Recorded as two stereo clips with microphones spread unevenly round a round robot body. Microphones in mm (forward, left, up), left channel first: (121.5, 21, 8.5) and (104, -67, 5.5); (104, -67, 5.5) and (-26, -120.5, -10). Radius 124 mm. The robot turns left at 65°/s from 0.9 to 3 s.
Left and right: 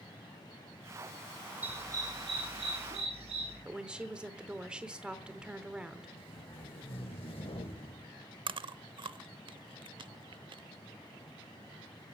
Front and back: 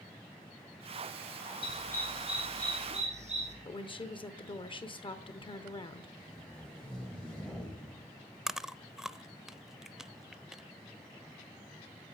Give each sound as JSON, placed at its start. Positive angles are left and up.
{"t": 1.6, "sound": "a dog barking", "azimuth_deg": -30, "distance_m": 5.5}
{"t": 3.6, "sound": "a woman speaking", "azimuth_deg": -25, "distance_m": 1.0}
{"t": 6.2, "sound": "tape being pulled", "azimuth_deg": 110, "distance_m": 1.0}
{"t": 8.5, "sound": "chewing", "azimuth_deg": -70, "distance_m": 0.7}